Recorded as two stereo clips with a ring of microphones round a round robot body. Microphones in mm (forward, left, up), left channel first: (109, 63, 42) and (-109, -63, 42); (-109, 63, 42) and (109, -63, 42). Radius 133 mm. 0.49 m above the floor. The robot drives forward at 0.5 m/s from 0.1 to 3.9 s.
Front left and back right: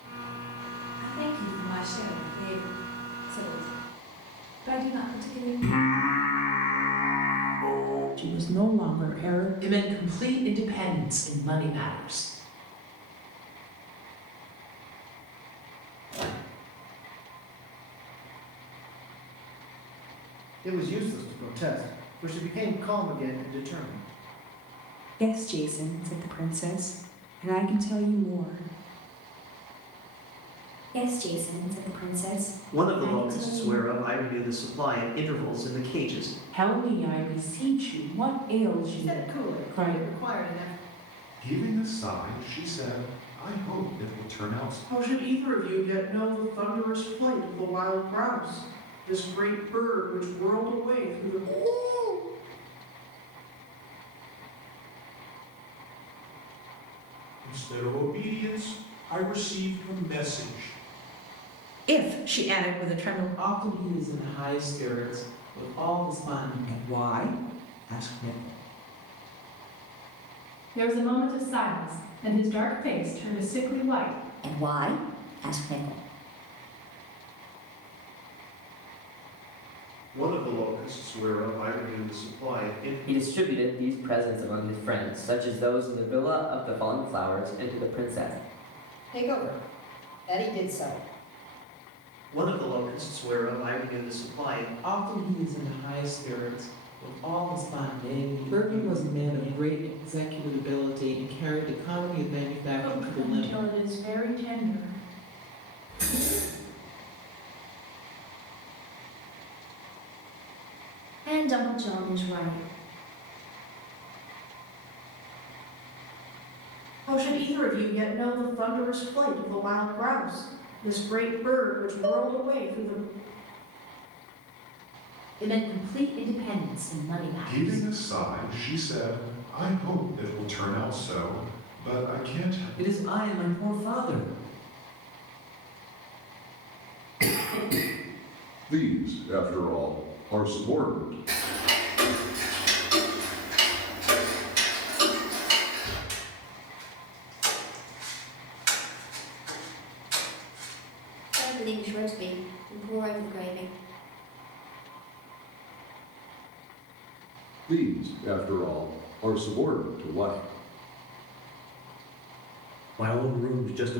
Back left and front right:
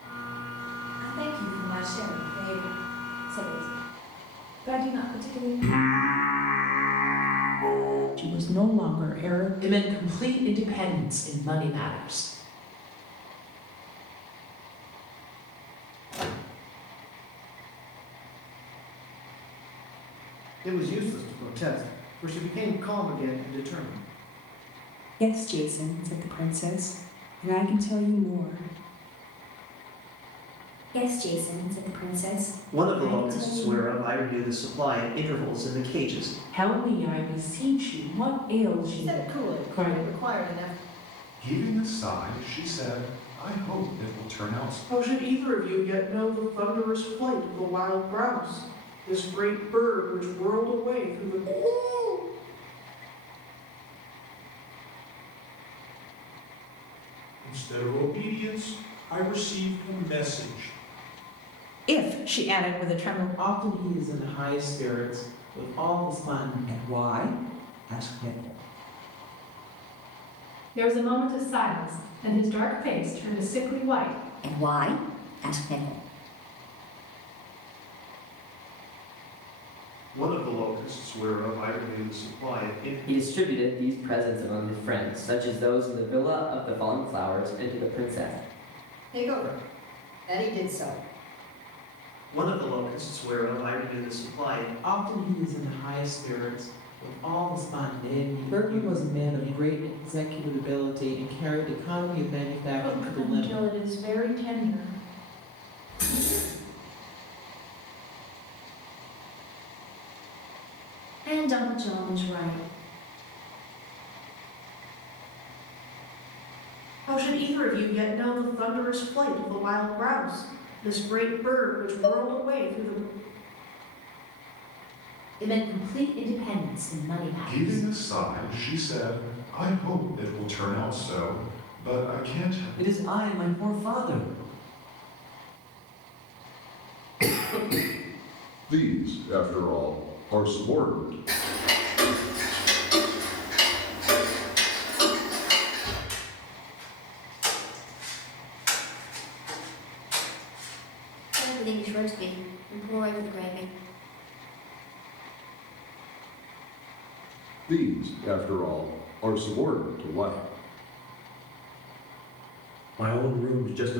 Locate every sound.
1.0 s a woman speaking: 70° right, 2 m; by 5.5 s 115° right, 2 m
5.6 s singing: 95° left, 0.5 m
8.2 s a woman speaking: 110° right, 0.7 m
9.6 s a woman speaking: 135° right, 1.6 m
16.1 s a microwave: 120° right, 0.5 m
20.6 s a man speaking: 170° right, 1.1 m
25.2 s a woman speaking: 130° left, 0.7 m
30.9 s a woman speaking: 160° left, 1.5 m
32.7 s a man speaking: 85° right, 1.4 m
36.5 s a woman speaking: 135° right, 1.9 m
39.0 s a man speaking: 15° left, 1.0 m
41.4 s a man speaking: 85° left, 1.3 m
44.9 s a woman speaking: 125° right, 2.5 m
51.5 s a bird: 110° right, 0.7 m
57.4 s a man speaking: 170° left, 2 m
61.9 s a woman speaking: 155° right, 0.8 m
63.4 s a woman speaking: 145° right, 2 m
66.7 s a woman speaking: 10° left, 1.4 m
70.8 s a woman speaking: 130° left, 2.5 m
74.4 s a woman speaking: 150° left, 0.8 m
80.1 s a man speaking: 160° left, 2.5 m
83.1 s a man speaking: 100° right, 1.1 m
89.1 s a woman speaking: 5° right, 1.0 m
92.3 s a man speaking: 170° left, 2 m
94.8 s a woman speaking: 155° left, 2 m
98.5 s a woman speaking: 110° right, 0.8 m
102.8 s a woman speaking: 120° right, 1.7 m
105.9 s a zipper: 155° left, 1.8 m
111.3 s a woman speaking: 175° right, 1.4 m
117.1 s a woman speaking: 135° left, 2 m
122.0 s dishes clattering: 130° left, 0.8 m
125.4 s a woman speaking: 175° left, 1.4 m
127.5 s a man speaking: 175° left, 2 m
132.8 s a man speaking: 30° left, 1.2 m
137.2 s a cough: 125° right, 2.5 m
138.7 s a man speaking: 135° left, 2.5 m
141.3 s ticking: 135° right, 2.0 m
146.1 s breathing: 125° right, 2.5 m
151.3 s a woman speaking: 145° left, 1.0 m
157.7 s a man speaking: 140° right, 1.0 m
163.0 s a man speaking: 170° right, 1.6 m